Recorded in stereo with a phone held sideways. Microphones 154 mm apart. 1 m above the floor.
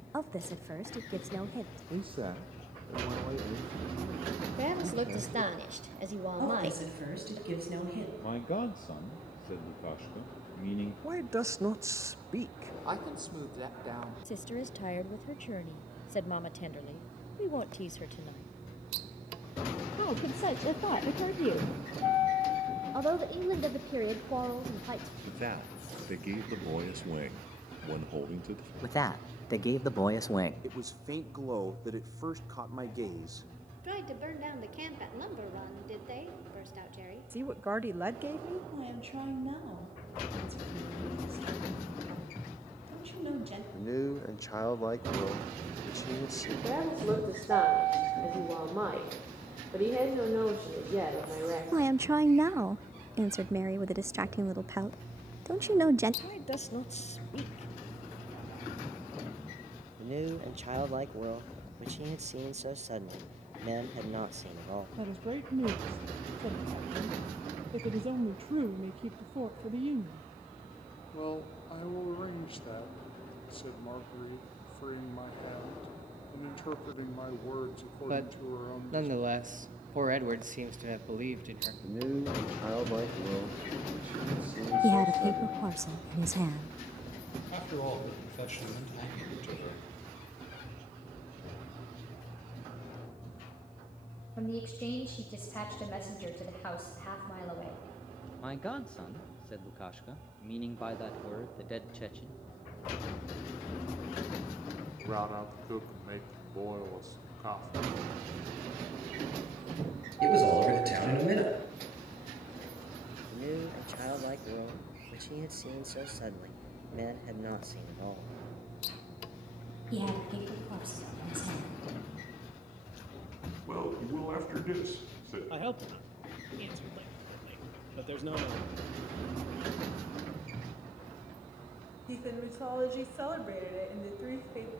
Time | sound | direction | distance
0.1 | a woman speaking | 15° right (ahead or behind) | 1.1 m
1.9 | a man speaking | 35° right (ahead or behind) | 1.0 m
4.6 | a woman speaking | 50° right (ahead or behind) | 2 m
6.4 | a woman speaking | 85° right | 8.5 m
8.2 | a man speaking | 60° left (ahead or behind) | 1.3 m
11.0 | a woman speaking | 20° right (ahead or behind) | 0.9 m
12.8 | a woman speaking | 30° right (ahead or behind) | 3 m
14.2 | a woman speaking | 55° left (ahead or behind) | 0.6 m
20.0 | a woman speaking | 45° left (ahead or behind) | 0.7 m
22.9 | a woman speaking | 25° right (ahead or behind) | 1.0 m
25.2 | a man speaking | 65° right (ahead or behind) | 1.2 m
28.8 | a man speaking | 25° left (ahead or behind) | 0.9 m
30.6 | a man speaking | 20° right (ahead or behind) | 0.9 m
33.8 | a woman speaking | 60° right (ahead or behind) | 3 m
37.3 | a woman speaking | 15° right (ahead or behind) | 1.0 m
38.7 | a woman speaking | 40° right (ahead or behind) | 6 m
43.7 | a man speaking | 20° left (ahead or behind) | 1.0 m
46.6 | a woman speaking | 15° right (ahead or behind) | 4 m
51.7 | a woman speaking | 15° right (ahead or behind) | 0.5 m
56.2 | a woman speaking | 45° left (ahead or behind) | 1.3 m
60.0 | a man speaking | 45° right (ahead or behind) | 0.6 m
65.0 | a woman speaking | 40° right (ahead or behind) | 1.3 m
71.1 | a man speaking | 35° left (ahead or behind) | 2.5 m
78.1 | a man speaking | 55° right (ahead or behind) | 1.4 m
81.8 | a man speaking | 10° right (ahead or behind) | 1.9 m
84.8 | a woman speaking | 20° right (ahead or behind) | 0.8 m
87.5 | a man speaking | 50° left (ahead or behind) | 4.5 m
94.4 | a woman speaking | 15° left (ahead or behind) | 5.5 m
98.4 | a man speaking | 5° left (ahead or behind) | 0.8 m
105.0 | a man speaking | 20° right (ahead or behind) | 3 m
110.2 | a man speaking | 85° right | 7.5 m
113.3 | a man speaking | 75° right (ahead or behind) | 1.4 m
119.9 | a woman speaking | 35° right (ahead or behind) | 7.5 m
123.7 | a man speaking | 15° right (ahead or behind) | 8.5 m
125.5 | a woman speaking | 45° right (ahead or behind) | 1.5 m
132.1 | a woman speaking | 15° right (ahead or behind) | 5 m